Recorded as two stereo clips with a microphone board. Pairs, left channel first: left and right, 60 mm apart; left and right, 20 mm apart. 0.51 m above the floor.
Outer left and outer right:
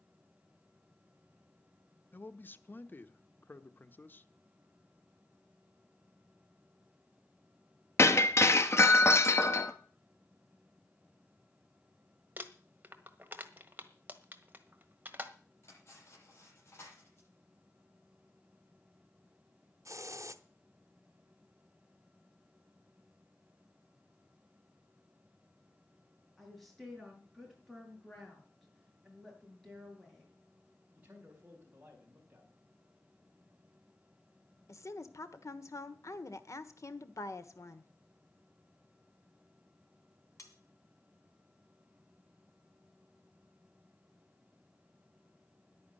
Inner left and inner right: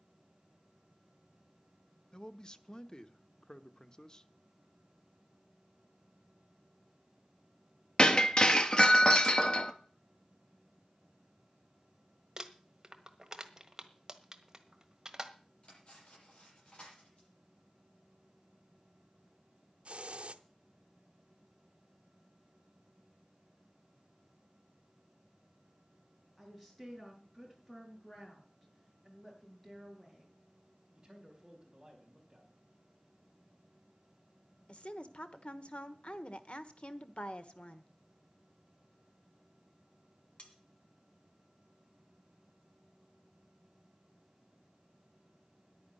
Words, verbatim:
"It will be splendid," cried the princess. "I have stayed on good firm ground and let them dare away." He turned her full to the light and looked at her. "As soon as Papa comes home, I'm going to ask him to buy us one."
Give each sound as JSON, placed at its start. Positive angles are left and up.
{"t": 2.1, "sound": "a man speaking", "side_deg": 35, "distance_m": 0.9}
{"t": 8.0, "sound": "breaking glass", "side_deg": 50, "distance_m": 1.2}
{"t": 12.4, "sound": "crumpling", "side_deg": -35, "distance_m": 1.4}
{"t": 15.6, "sound": "cutlery clinking", "side_deg": 45, "distance_m": 8.0}
{"t": 19.9, "sound": "a hiss", "side_deg": -60, "distance_m": 0.8}
{"t": 26.4, "sound": "a woman speaking", "side_deg": 0, "distance_m": 6.5}
{"t": 30.9, "sound": "a man speaking", "side_deg": -25, "distance_m": 4.5}
{"t": 34.7, "sound": "a woman speaking", "side_deg": 60, "distance_m": 1.3}
{"t": 40.4, "sound": "cutlery clinking", "side_deg": 65, "distance_m": 2.5}